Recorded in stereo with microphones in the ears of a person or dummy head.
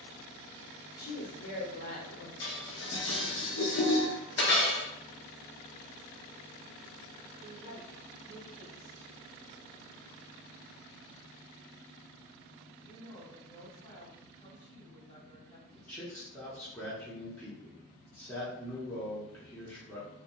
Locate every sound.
1.0 s a woman speaking: 40° left (ahead or behind), 0.9 m
2.4 s dishes clattering: 65° left (ahead or behind), 0.8 m
7.4 s a woman speaking: 20° right (ahead or behind), 1.0 m
12.8 s a woman speaking: 35° left (ahead or behind), 1.8 m
15.7 s a man speaking: 5° left (ahead or behind), 0.7 m